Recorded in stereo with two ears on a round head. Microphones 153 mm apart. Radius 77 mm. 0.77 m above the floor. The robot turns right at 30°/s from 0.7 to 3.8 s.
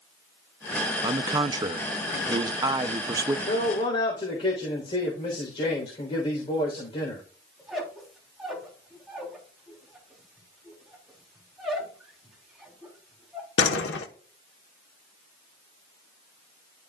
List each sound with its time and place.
1.0 s a man speaking: 20° right (ahead or behind), 0.5 m
3.5 s a man speaking: 45° left (ahead or behind), 3.5 m; by 7.2 s 35° left (ahead or behind), 3.5 m
7.6 s a squeak: centre (ahead or behind), 3.5 m
13.6 s a door slam: 75° left (ahead or behind), 1.3 m